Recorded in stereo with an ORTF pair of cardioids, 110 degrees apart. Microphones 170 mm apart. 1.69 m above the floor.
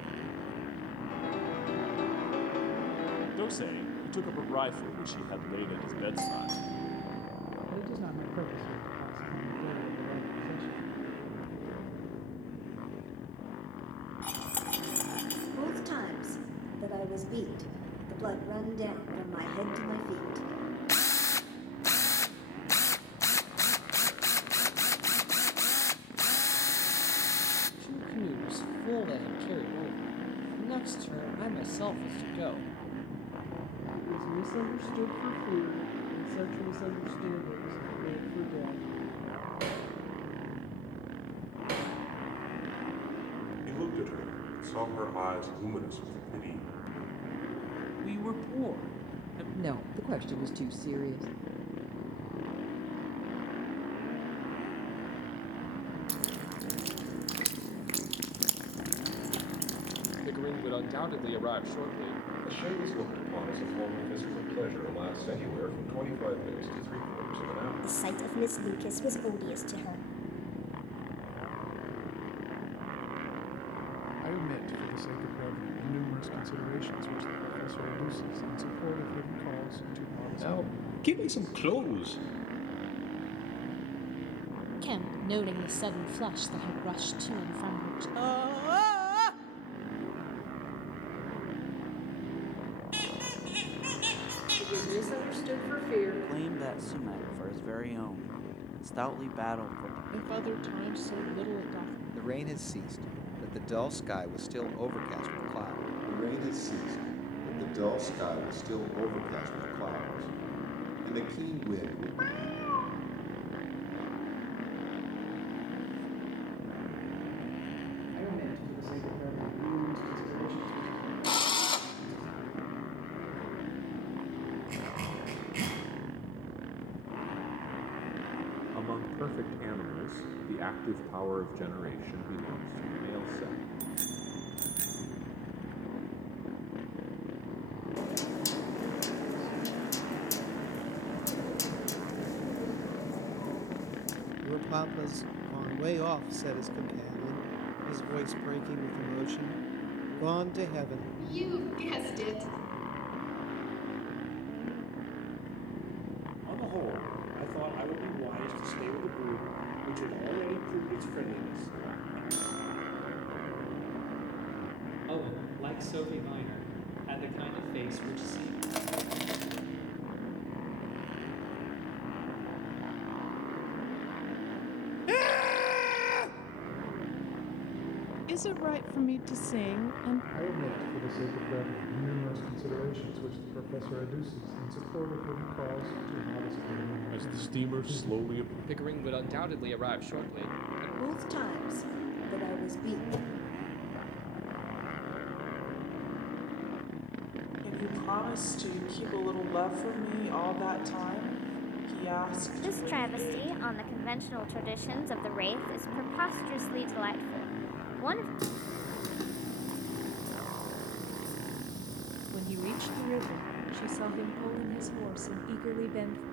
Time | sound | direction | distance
1.1 | a piano | 55° left | 3.5 m
3.4 | a man speaking | 25° left | 1.5 m
6.2 | a doorbell | 20° right | 4 m
7.7 | a man speaking | 65° right | 2.0 m
14.2 | cutlery clinking | 10° left | 3.5 m
15.6 | a woman speaking | 20° right | 5 m
20.9 | a drill | 15° left | 0.7 m
27.8 | a man speaking | 30° left | 1.7 m
33.9 | a woman speaking | 55° left | 2.5 m
39.6 | hammering | 65° right | 5 m
43.7 | a man speaking | 10° right | 7.5 m
48.0 | a woman speaking | straight ahead | 3 m
49.5 | a woman speaking | 25° right | 1.0 m
56.1 | dripping | 35° right | 1.7 m
60.2 | a man speaking | 25° left | 1.6 m
62.5 | a man speaking | 10° right | 9 m
67.8 | a woman speaking | 35° left | 2.5 m
74.2 | a man speaking | 55° left | 1.8 m
80.4 | a man speaking | 45° left | 3 m
84.8 | a woman speaking | 30° right | 1.3 m
88.2 | a scream | 60° right | 0.9 m
92.9 | a squeak | 10° right | 4.5 m
94.6 | a woman speaking | straight ahead | 8 m
96.2 | a man speaking | straight ahead | 0.7 m
100.1 | a woman speaking | 35° right | 1.0 m
102.2 | a man speaking | straight ahead | 0.8 m
106.1 | a man speaking | 20° right | 5 m
112.2 | a cat meowing | 25° left | 4 m
118.1 | a man speaking | 65° right | 5 m
121.2 | a drill | 30° left | 2 m
124.7 | a zipper | 65° right | 7 m
128.7 | a man speaking | 15° right | 1.8 m
133.8 | a bicycle bell | 55° right | 3 m
138.0 | knocking | 20° left | 1.0 m
144.4 | a man speaking | 40° right | 0.8 m
151.2 | a woman speaking | straight ahead | 9.5 m
156.5 | a man speaking | 60° right | 4 m
162.3 | a buzzer | 65° right | 8 m
165.1 | a man speaking | 45° right | 5.5 m
168.6 | crushing | straight ahead | 2.5 m
175.1 | a scream | 55° left | 1.5 m
178.3 | a woman speaking | 45° left | 0.7 m
180.3 | a man speaking | straight ahead | 5.5 m
187.1 | a man speaking | 25° right | 1.6 m
188.7 | a man speaking | 65° right | 1.3 m
191.0 | a woman speaking | 25° left | 3.5 m
193.1 | a whoosh | 40° left | 3.5 m
197.6 | a woman speaking | 30° left | 5 m
202.6 | a woman speaking | 10° left | 0.9 m
208.4 | a running tap | 20° right | 3.5 m
212.3 | a woman speaking | 60° right | 1.4 m